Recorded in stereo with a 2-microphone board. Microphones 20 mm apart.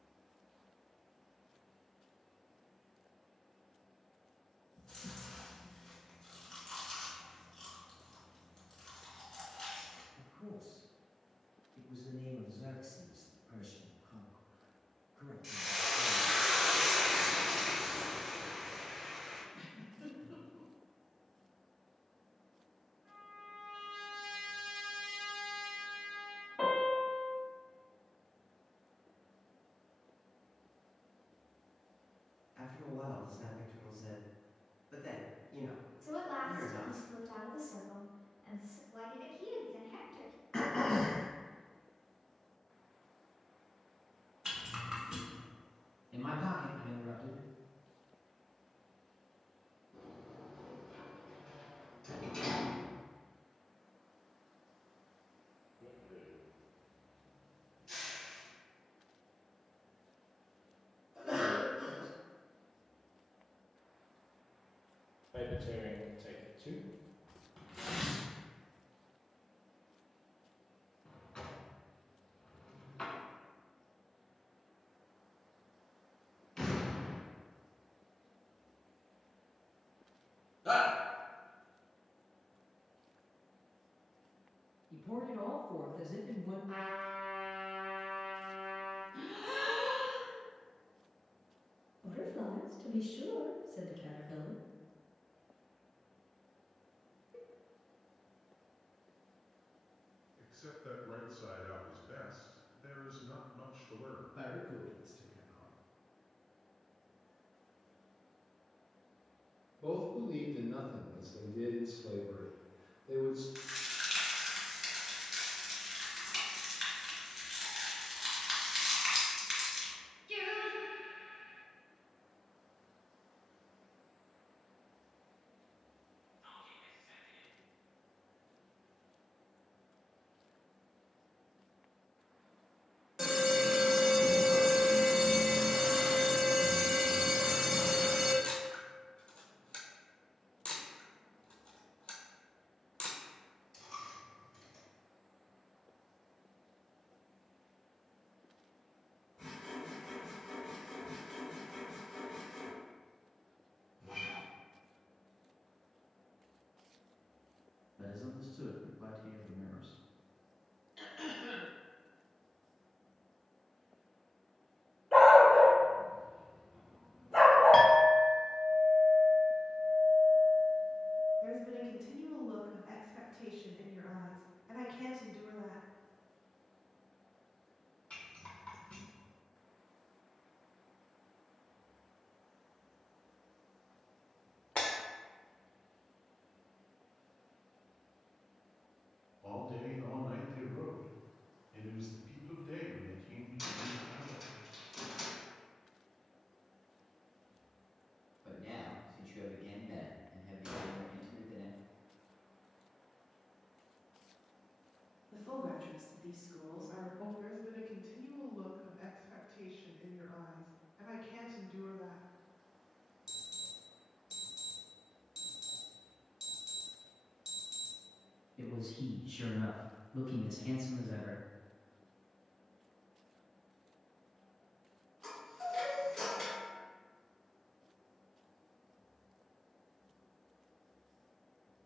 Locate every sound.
4.8 s chewing: 30° left (ahead or behind), 1.1 m
10.2 s a man speaking: 15° left (ahead or behind), 1.0 m
15.4 s frying: 10° right (ahead or behind), 1.2 m
19.5 s a giggle: 10° right (ahead or behind), 1.1 m
23.1 s a trumpet: 50° right (ahead or behind), 1.3 m
26.6 s a piano: 10° left (ahead or behind), 1.1 m
32.5 s a man speaking: 40° left (ahead or behind), 1.9 m
36.0 s a woman speaking: 10° left (ahead or behind), 1.2 m
38.9 s a woman speaking: centre (ahead or behind), 1.4 m
40.5 s throat clearing: 45° left (ahead or behind), 1.3 m
44.5 s a rattle: 35° right (ahead or behind), 1.1 m
46.1 s a man speaking: 40° right (ahead or behind), 1.8 m
49.9 s a sliding door: 35° left (ahead or behind), 1.3 m
55.8 s a rattle: 25° left (ahead or behind), 1.8 m
61.1 s a cough: 15° right (ahead or behind), 1.3 m
65.3 s tearing paper: 10° left (ahead or behind), 1.0 m
71.0 s a drawer: 45° left (ahead or behind), 0.6 m
76.6 s an explosion: 30° left (ahead or behind), 1.1 m
80.7 s a shout: 15° left (ahead or behind), 1.9 m
84.9 s a woman speaking: 15° right (ahead or behind), 1.0 m
86.7 s a trumpet: 30° right (ahead or behind), 0.8 m
89.1 s a gasp: 10° right (ahead or behind), 0.6 m
92.0 s a woman speaking: 15° left (ahead or behind), 1.0 m
97.3 s a cowbell: 10° left (ahead or behind), 0.8 m
100.4 s a man speaking: 25° left (ahead or behind), 1.3 m
104.3 s a man speaking: 25° right (ahead or behind), 1.7 m
109.8 s a man speaking: 5° left (ahead or behind), 1.2 m
113.5 s a crack: 10° right (ahead or behind), 1.9 m
120.3 s singing: 20° right (ahead or behind), 1.3 m
126.4 s whispering: 20° left (ahead or behind), 1.8 m
133.2 s an alarm: 25° right (ahead or behind), 0.9 m
138.4 s a camera shutter: 70° left (ahead or behind), 0.7 m
143.7 s a dropped coin: 25° left (ahead or behind), 1.3 m
149.4 s sawing: 40° left (ahead or behind), 2.0 m
154.0 s a guitar: 10° left (ahead or behind), 1.2 m
158.0 s a man speaking: 25° right (ahead or behind), 1.1 m
161.0 s throat clearing: 5° right (ahead or behind), 0.6 m
165.1 s a dog barking: 15° left (ahead or behind), 1.7 m
167.7 s a clink: 20° left (ahead or behind), 0.7 m
171.4 s a woman speaking: 30° right (ahead or behind), 1.1 m
178.1 s a rattle: 80° left, 1.0 m
184.8 s breaking glass: 85° left, 0.9 m
189.4 s a man speaking: 45° left (ahead or behind), 1.8 m
193.6 s a cupboard door: 5° right (ahead or behind), 0.6 m
198.4 s a man speaking: 15° left (ahead or behind), 1.1 m
200.7 s a gunshot: 45° right (ahead or behind), 0.6 m
205.3 s a woman speaking: 10° left (ahead or behind), 1.8 m
207.4 s a woman speaking: 5° left (ahead or behind), 1.6 m
213.3 s an alarm: 30° right (ahead or behind), 0.9 m
218.6 s a man speaking: 5° left (ahead or behind), 1.2 m
225.2 s a chime: 30° left (ahead or behind), 1.8 m